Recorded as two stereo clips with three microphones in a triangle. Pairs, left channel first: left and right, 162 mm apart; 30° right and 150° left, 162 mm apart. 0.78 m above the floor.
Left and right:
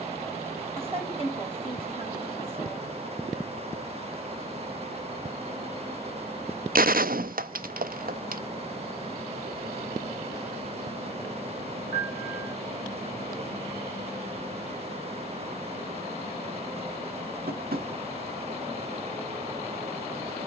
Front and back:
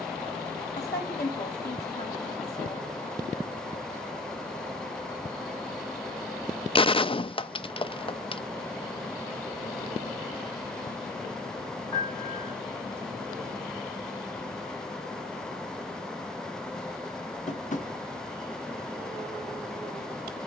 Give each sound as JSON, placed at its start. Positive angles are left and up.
{"t": 0.8, "sound": "a woman speaking", "azimuth_deg": -40, "distance_m": 5.0}
{"t": 6.8, "sound": "a gunshot", "azimuth_deg": -85, "distance_m": 0.6}
{"t": 11.9, "sound": "a piano", "azimuth_deg": -95, "distance_m": 2.0}
{"t": 17.5, "sound": "tapping", "azimuth_deg": -70, "distance_m": 1.1}